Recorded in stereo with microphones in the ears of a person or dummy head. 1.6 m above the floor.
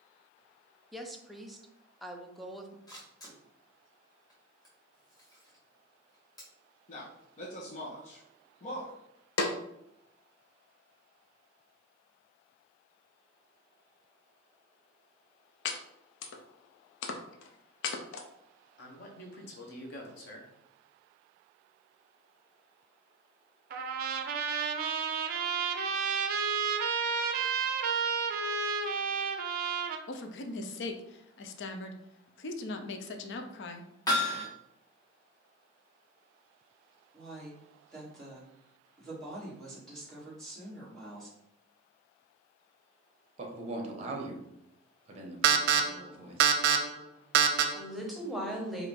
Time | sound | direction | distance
0.9 | a woman speaking | centre (ahead or behind) | 0.6 m
2.9 | a camera shutter | 25° left (ahead or behind) | 1.4 m
6.9 | a man speaking | 45° left (ahead or behind) | 1.1 m
9.4 | a snare drum | 80° left | 0.5 m
15.7 | chopping | 75° left (ahead or behind) | 0.6 m
18.8 | a man speaking | 65° left (ahead or behind) | 1.0 m
23.7 | a trumpet | 60° right (ahead or behind) | 0.5 m
30.1 | a woman speaking | 70° left (ahead or behind) | 0.6 m
34.1 | hammering | 25° left (ahead or behind) | 1.2 m
37.1 | a woman speaking | centre (ahead or behind) | 2.5 m
43.4 | a man speaking | 40° right (ahead or behind) | 1.1 m
45.4 | an alarm | 70° right (ahead or behind) | 0.6 m
47.8 | a woman speaking | centre (ahead or behind) | 0.8 m